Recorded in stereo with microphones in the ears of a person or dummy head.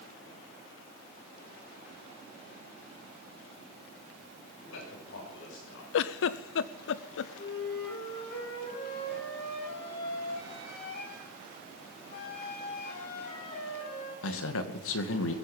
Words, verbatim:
I sat up with Sir Henry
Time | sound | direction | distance
4.5 | a man speaking | 80° left | 6.5 m
5.9 | a giggle | 70° left (ahead or behind) | 0.6 m
7.4 | a flute | 60° left (ahead or behind) | 9 m
14.2 | a man speaking | 85° left | 2 m